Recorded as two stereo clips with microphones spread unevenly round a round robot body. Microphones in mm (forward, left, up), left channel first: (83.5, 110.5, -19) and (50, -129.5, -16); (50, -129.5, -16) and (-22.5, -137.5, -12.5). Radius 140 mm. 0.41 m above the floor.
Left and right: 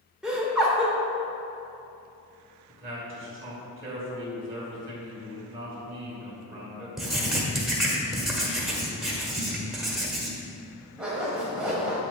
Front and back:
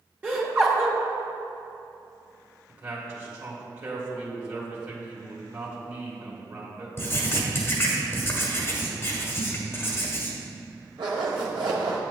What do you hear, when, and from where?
0.2 s laughter: straight behind, 1.0 m
2.7 s a man speaking: 160° right, 1.6 m
7.0 s writing: 10° right, 1.4 m
11.0 s a zipper: 175° left, 0.8 m